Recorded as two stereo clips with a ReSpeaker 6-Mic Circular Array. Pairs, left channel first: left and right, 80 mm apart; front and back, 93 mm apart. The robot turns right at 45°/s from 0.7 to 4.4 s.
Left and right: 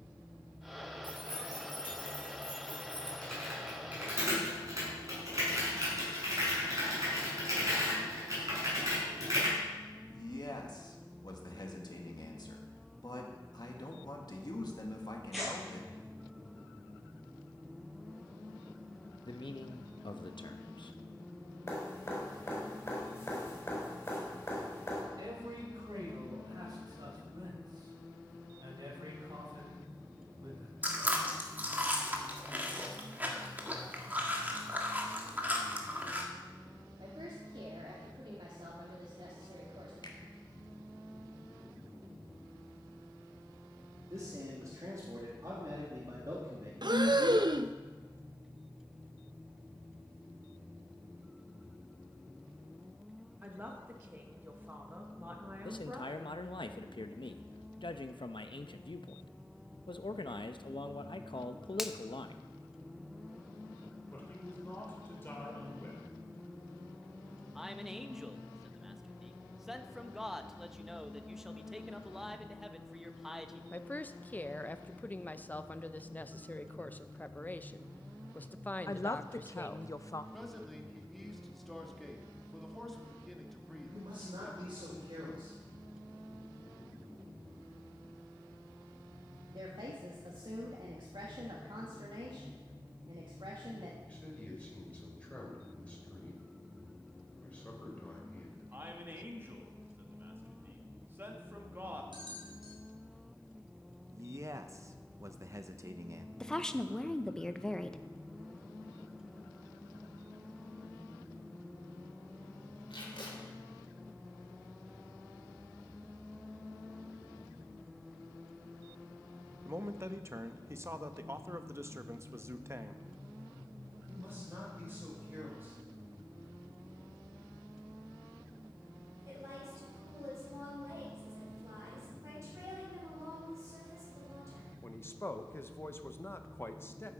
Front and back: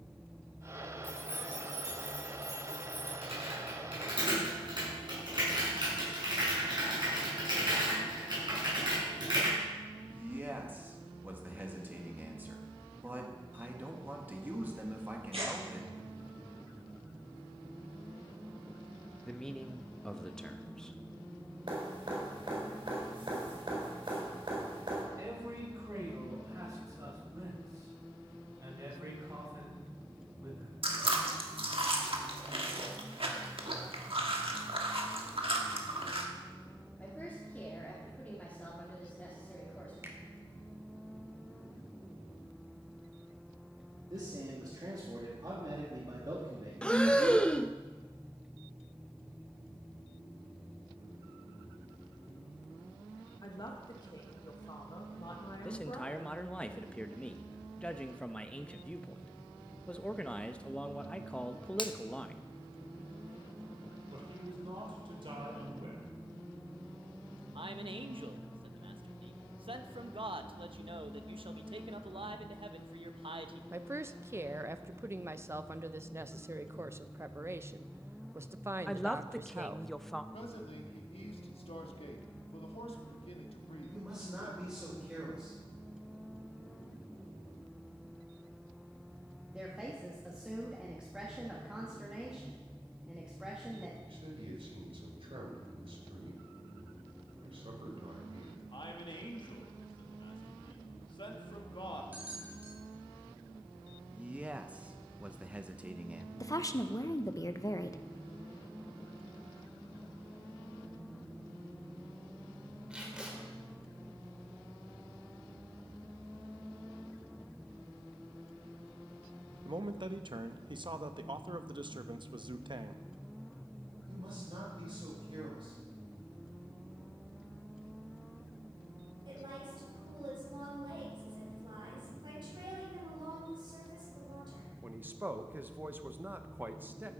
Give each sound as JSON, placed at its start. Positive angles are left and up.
{"t": 1.0, "sound": "keys jangling", "azimuth_deg": 20, "distance_m": 4.5}
{"t": 3.2, "sound": "typing on a keyboard", "azimuth_deg": 165, "distance_m": 6.0}
{"t": 10.1, "sound": "a man speaking", "azimuth_deg": 110, "distance_m": 1.8}
{"t": 15.3, "sound": "tearing paper", "azimuth_deg": 180, "distance_m": 5.0}
{"t": 19.2, "sound": "a man speaking", "azimuth_deg": 85, "distance_m": 0.8}
{"t": 21.7, "sound": "dripping", "azimuth_deg": 150, "distance_m": 4.5}
{"t": 25.2, "sound": "a man speaking", "azimuth_deg": -125, "distance_m": 4.5}
{"t": 30.8, "sound": "chewing", "azimuth_deg": -160, "distance_m": 1.4}
{"t": 37.0, "sound": "a woman speaking", "azimuth_deg": -70, "distance_m": 1.9}
{"t": 40.0, "sound": "a finger snap", "azimuth_deg": 115, "distance_m": 1.8}
{"t": 44.1, "sound": "a man speaking", "azimuth_deg": -135, "distance_m": 2.0}
{"t": 46.8, "sound": "breathing", "azimuth_deg": -80, "distance_m": 0.5}
{"t": 53.4, "sound": "a man speaking", "azimuth_deg": -30, "distance_m": 1.3}
{"t": 55.6, "sound": "a man speaking", "azimuth_deg": 80, "distance_m": 0.6}
{"t": 61.8, "sound": "a finger snap", "azimuth_deg": -5, "distance_m": 0.7}
{"t": 64.1, "sound": "a man speaking", "azimuth_deg": 155, "distance_m": 3.5}
{"t": 67.5, "sound": "a man speaking", "azimuth_deg": -175, "distance_m": 0.8}
{"t": 73.7, "sound": "a woman speaking", "azimuth_deg": 140, "distance_m": 0.5}
{"t": 78.9, "sound": "a man speaking", "azimuth_deg": 85, "distance_m": 0.6}
{"t": 80.3, "sound": "a man speaking", "azimuth_deg": 0, "distance_m": 1.4}
{"t": 83.9, "sound": "a man speaking", "azimuth_deg": -105, "distance_m": 4.5}
{"t": 89.5, "sound": "a woman speaking", "azimuth_deg": -100, "distance_m": 1.6}
{"t": 94.0, "sound": "a man speaking", "azimuth_deg": 165, "distance_m": 3.5}
{"t": 98.7, "sound": "a man speaking", "azimuth_deg": -30, "distance_m": 1.6}
{"t": 102.1, "sound": "a bell", "azimuth_deg": -110, "distance_m": 5.0}
{"t": 104.1, "sound": "a man speaking", "azimuth_deg": -110, "distance_m": 0.6}
{"t": 106.4, "sound": "a woman speaking", "azimuth_deg": 10, "distance_m": 0.6}
{"t": 112.9, "sound": "tape being pulled", "azimuth_deg": 100, "distance_m": 3.0}
{"t": 119.7, "sound": "a man speaking", "azimuth_deg": -145, "distance_m": 0.7}
{"t": 124.1, "sound": "a man speaking", "azimuth_deg": -155, "distance_m": 5.0}
{"t": 129.2, "sound": "a woman speaking", "azimuth_deg": -145, "distance_m": 6.0}
{"t": 134.8, "sound": "a man speaking", "azimuth_deg": 125, "distance_m": 0.8}